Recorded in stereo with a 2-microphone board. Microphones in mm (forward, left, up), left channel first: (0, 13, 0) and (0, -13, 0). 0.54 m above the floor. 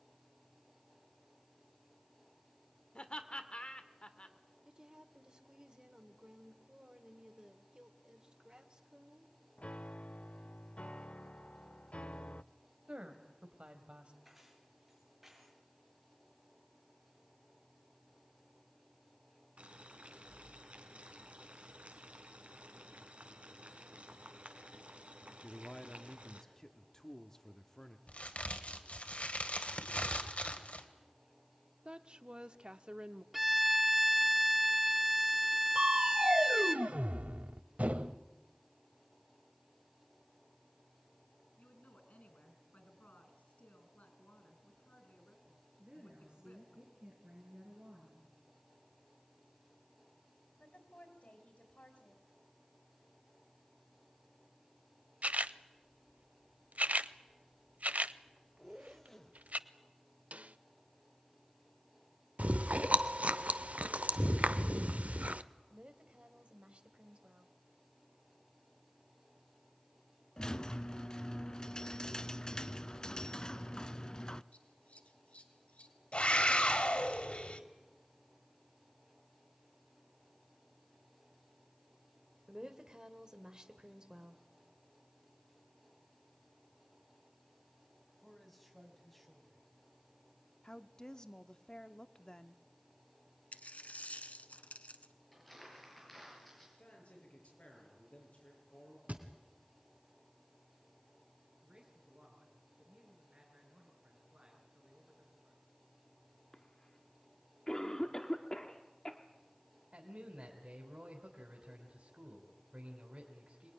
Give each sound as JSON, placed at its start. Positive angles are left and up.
{"t": 3.0, "sound": "laughter", "side_deg": 45, "distance_m": 1.9}
{"t": 4.7, "sound": "a woman speaking", "side_deg": -40, "distance_m": 1.8}
{"t": 9.6, "sound": "a piano", "side_deg": 55, "distance_m": 0.5}
{"t": 12.9, "sound": "a woman speaking", "side_deg": -50, "distance_m": 3.0}
{"t": 14.2, "sound": "keys jangling", "side_deg": -10, "distance_m": 7.0}
{"t": 19.6, "sound": "boiling", "side_deg": -65, "distance_m": 2.5}
{"t": 25.4, "sound": "a man speaking", "side_deg": 20, "distance_m": 1.1}
{"t": 28.1, "sound": "a crack", "side_deg": 70, "distance_m": 1.9}
{"t": 31.9, "sound": "a woman speaking", "side_deg": -40, "distance_m": 1.0}
{"t": 33.3, "sound": "a violin", "side_deg": -10, "distance_m": 0.8}
{"t": 35.8, "sound": "crushing", "side_deg": -70, "distance_m": 0.9}
{"t": 41.6, "sound": "a woman speaking", "side_deg": 75, "distance_m": 5.0}
{"t": 45.8, "sound": "a woman speaking", "side_deg": -45, "distance_m": 6.5}
{"t": 50.6, "sound": "a woman speaking", "side_deg": 70, "distance_m": 4.0}
{"t": 55.2, "sound": "a camera shutter", "side_deg": -80, "distance_m": 0.6}
{"t": 58.6, "sound": "a zipper", "side_deg": 15, "distance_m": 1.3}
{"t": 60.3, "sound": "a snare drum", "side_deg": -70, "distance_m": 0.7}
{"t": 62.4, "sound": "chewing", "side_deg": -75, "distance_m": 0.7}
{"t": 65.7, "sound": "a woman speaking", "side_deg": -55, "distance_m": 2.5}
{"t": 70.4, "sound": "a squeak", "side_deg": 30, "distance_m": 0.5}
{"t": 74.5, "sound": "scissors", "side_deg": 60, "distance_m": 1.8}
{"t": 76.1, "sound": "a scream", "side_deg": 50, "distance_m": 2.5}
{"t": 82.5, "sound": "a woman speaking", "side_deg": -30, "distance_m": 1.8}
{"t": 88.2, "sound": "a man speaking", "side_deg": 0, "distance_m": 3.5}
{"t": 90.6, "sound": "a woman speaking", "side_deg": 30, "distance_m": 0.8}
{"t": 93.5, "sound": "a dropped coin", "side_deg": 80, "distance_m": 1.2}
{"t": 95.3, "sound": "crumpling", "side_deg": 0, "distance_m": 8.0}
{"t": 96.8, "sound": "a man speaking", "side_deg": 55, "distance_m": 8.5}
{"t": 99.1, "sound": "a thud", "side_deg": -85, "distance_m": 2.5}
{"t": 101.6, "sound": "a man speaking", "side_deg": -35, "distance_m": 7.5}
{"t": 106.5, "sound": "a cough", "side_deg": 25, "distance_m": 1.3}
{"t": 109.9, "sound": "a man speaking", "side_deg": -50, "distance_m": 3.0}